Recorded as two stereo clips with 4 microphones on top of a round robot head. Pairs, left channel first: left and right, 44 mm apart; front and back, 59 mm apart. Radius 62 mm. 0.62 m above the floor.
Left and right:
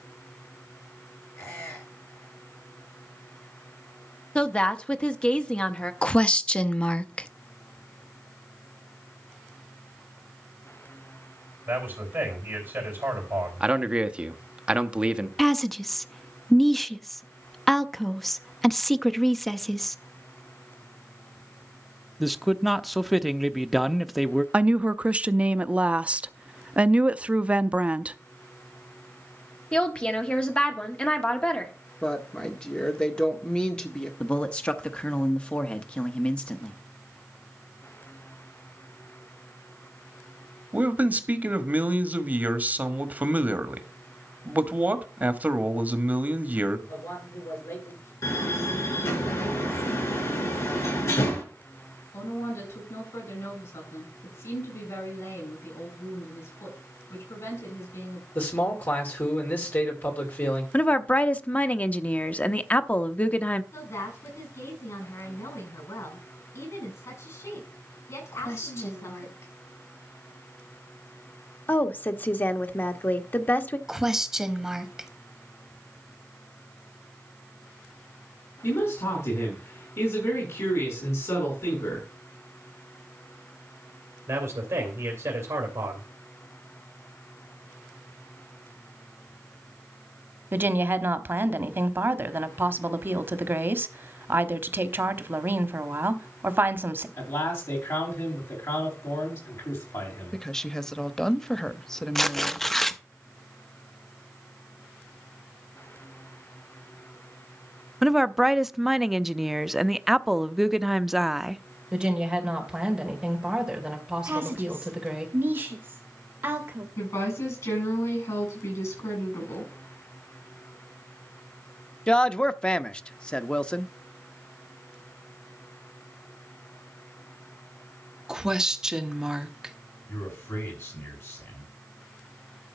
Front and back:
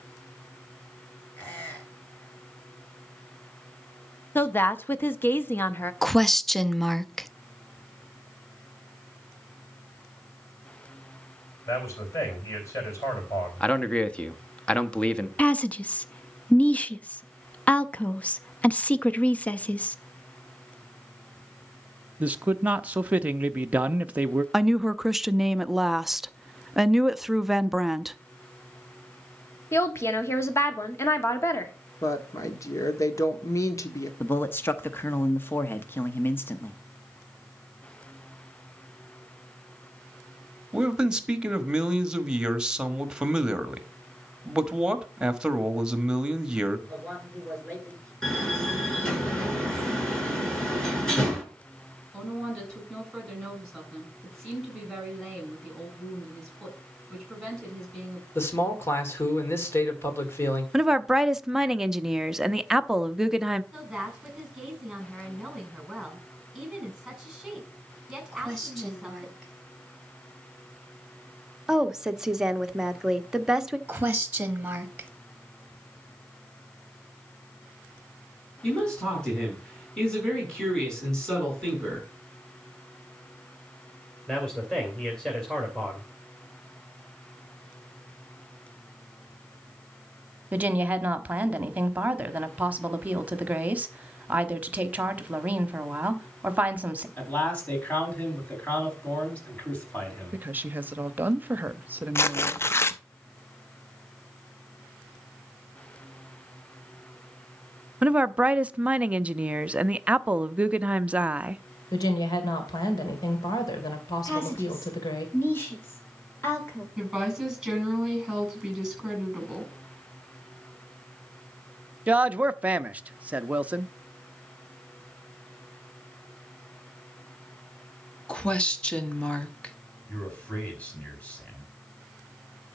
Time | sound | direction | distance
1.4 | a squeak | 60° left | 3 m
4.3 | a woman speaking | 40° left | 0.9 m
6.0 | a woman speaking | 80° left | 0.6 m
11.7 | a man speaking | 45° right | 4.5 m
13.6 | a man speaking | 55° right | 0.9 m
15.4 | a woman speaking | 15° left | 0.6 m
22.2 | a man speaking | straight behind | 0.5 m
24.5 | a woman speaking | 100° right | 0.5 m
29.7 | a woman speaking | 30° left | 1.5 m
32.0 | a woman speaking | 25° left | 1.6 m
34.2 | a man speaking | 40° left | 0.8 m
40.7 | a man speaking | 110° right | 1.4 m
46.9 | a man speaking | 80° left | 7.5 m
48.2 | a door slam | 80° left | 5.5 m
52.1 | a woman speaking | 85° left | 7 m
58.4 | a man speaking | 45° left | 2.5 m
60.7 | a woman speaking | 105° left | 0.7 m
63.7 | a woman speaking | 95° left | 7 m
68.3 | a woman speaking | 90° left | 5.5 m
71.7 | a woman speaking | 105° left | 1.1 m
73.9 | a woman speaking | 155° right | 1.2 m
78.6 | a man speaking | 80° left | 5.5 m
84.3 | a man speaking | 80° right | 2.5 m
90.5 | a woman speaking | 115° right | 1.1 m
97.2 | a man speaking | 65° left | 4.5 m
100.3 | a woman speaking | 160° left | 1.0 m
102.2 | tearing paper | 10° left | 0.6 m
108.0 | a woman speaking | 165° right | 0.5 m
111.9 | a woman speaking | 15° right | 2.5 m
114.2 | a woman speaking | 50° right | 3 m
117.0 | a woman speaking | 95° left | 7.5 m
122.1 | a man speaking | 135° left | 0.6 m
128.3 | a woman speaking | 40° right | 1.2 m
130.1 | a man speaking | 70° left | 5 m